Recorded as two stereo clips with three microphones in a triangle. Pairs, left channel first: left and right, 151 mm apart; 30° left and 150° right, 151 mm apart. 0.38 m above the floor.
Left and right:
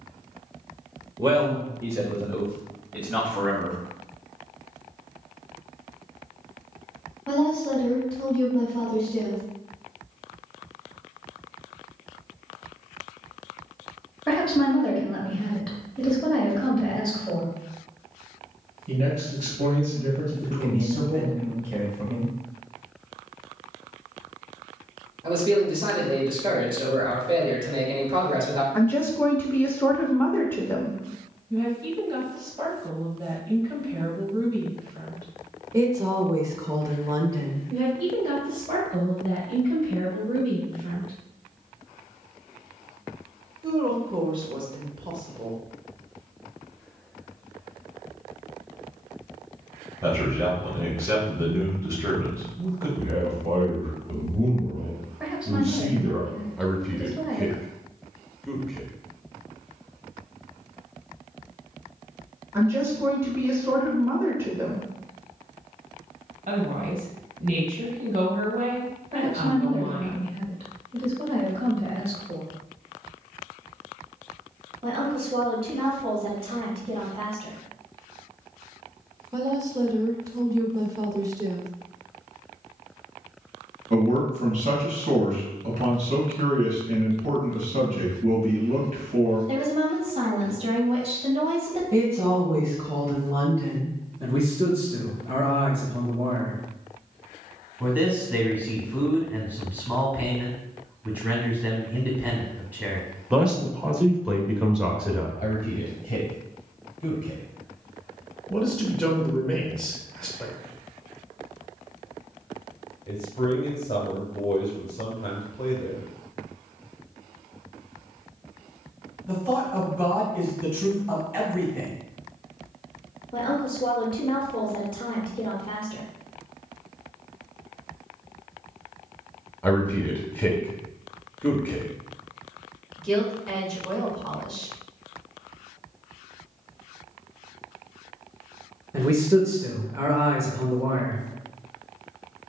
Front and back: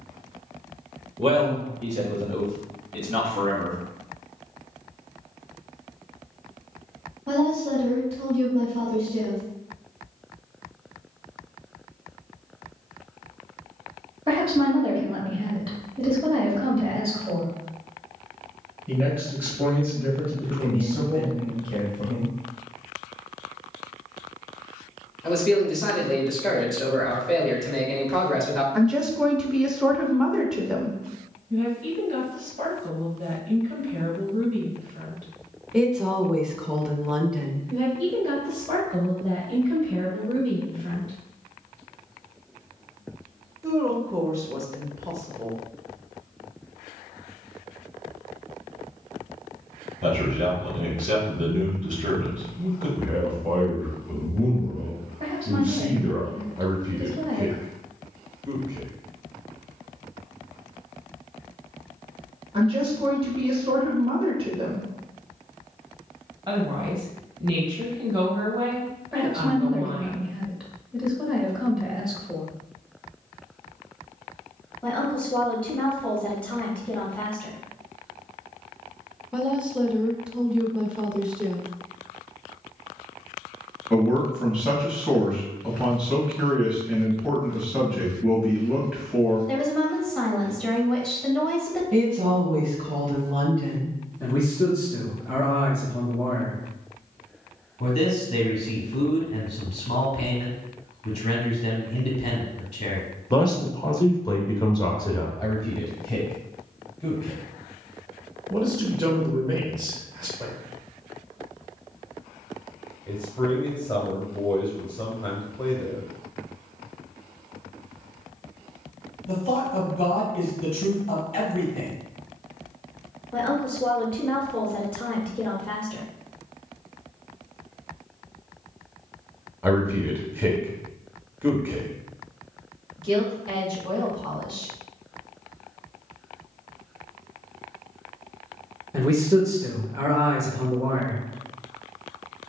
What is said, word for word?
Well, he said with an oath, it's not forever. My last letter told you of my father's death. Perhaps my mother can let me have it. It is what I have come to ask for. He next explains the difference between civil and mechanical. I was feeling decidedly discouraged over our failure to make any progress without... I'm just going to be a sort of mother to them. You have even got the sparkle of that incomparable ruby at the front. It's always cold in London. You have even got the sparkle of that incomparable ruby at the front. School, of course, was impossible. After Joplin accepted the new disturbance. What could we have a fire with a moon world? Perhaps my mother. See there are. I repeated, cake. Good cake. I'm just going to be a sort of mother to them. Otherwise, nature can go her way, and I'll go mine. It is what I have come to ask for. My uncle swallowed two mouthfuls at a time to get on faster. My last letter told you of my father's death. A work from such a source, upon so curious and important a subject, will be looked for... There was a moment's silence during which the noise of the... It's always cold in London. And we stood still, our eyes upon the wire. For this they receive food and some small payment, which renders them independent of charity. Thus, the positive plate becomes oxidized. I repeated, cake. Good cake. What is to be done with the remains? asked Larry. In spring and summer, boys would sometimes play there. The thought of God is the truth of everything. My uncle swallowed two mouthfuls at a time to get on faster. I repeated, cake. Good cake. Gilt edge oil polish. And we stood still, our eyes upon the wire.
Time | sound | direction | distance
1.2 | a man speaking | 135° right | 1.1 m
7.3 | a woman speaking | 170° left | 2 m
14.3 | a woman speaking | 175° left | 2 m
18.9 | a man speaking | 75° right | 1.9 m
20.3 | a man speaking | 25° right | 2.5 m
25.2 | a man speaking | 55° right | 1.7 m
28.7 | a woman speaking | 130° left | 0.8 m
31.5 | a woman speaking | 150° right | 2.0 m
35.7 | a woman speaking | 70° right | 0.8 m
37.7 | a woman speaking | 110° right | 1.7 m
43.6 | a woman speaking | 100° right | 1.1 m
50.0 | a man speaking | 155° right | 1.5 m
53.0 | a man speaking | 75° right | 1.7 m
55.2 | a woman speaking | 170° right | 1.5 m
56.6 | a man speaking | straight behind | 0.9 m
62.5 | a woman speaking | 150° right | 1.4 m
66.5 | a woman speaking | 95° right | 1.9 m
69.1 | a woman speaking | 65° right | 1.5 m
74.8 | a woman speaking | 50° right | 2 m
79.3 | a woman speaking | 75° right | 0.8 m
83.9 | a man speaking | 65° right | 2 m
89.5 | a woman speaking | 55° right | 1.6 m
91.9 | a woman speaking | 160° right | 1.9 m
94.2 | a man speaking | 50° right | 2.5 m
97.8 | a man speaking | 10° right | 2 m
103.3 | a man speaking | 10° right | 1.0 m
105.4 | a man speaking | 110° left | 1.2 m
108.5 | a man speaking | 170° left | 1.1 m
113.1 | a man speaking | 95° left | 1.2 m
119.3 | a man speaking | 15° right | 2.0 m
123.3 | a woman speaking | 100° left | 0.9 m
129.6 | a man speaking | 150° left | 0.9 m
133.0 | a woman speaking | 175° left | 1.6 m
138.9 | a man speaking | 125° right | 1.1 m